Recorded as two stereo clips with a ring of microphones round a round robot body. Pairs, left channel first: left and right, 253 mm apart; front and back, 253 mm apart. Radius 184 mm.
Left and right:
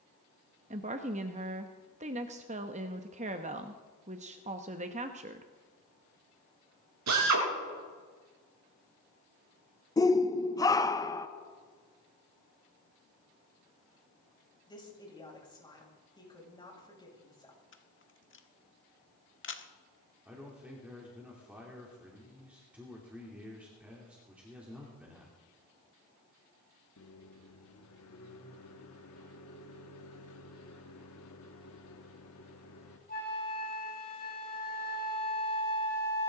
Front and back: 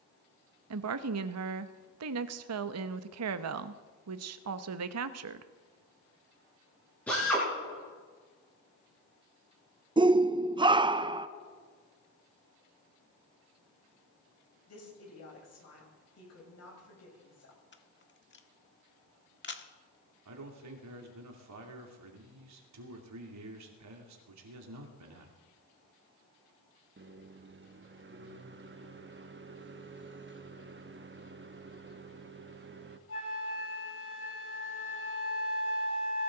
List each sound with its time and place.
0.7 s a woman speaking: 155° right, 0.7 m
7.1 s a drill: 85° right, 5 m
10.0 s a shout: 140° left, 0.6 m
14.7 s a woman speaking: 15° left, 6.5 m
17.7 s a camera shutter: 45° left, 1.6 m
20.2 s a man speaking: 175° right, 2.5 m
27.0 s a microwave: 135° left, 1.1 m
33.1 s a flute: 35° left, 4.5 m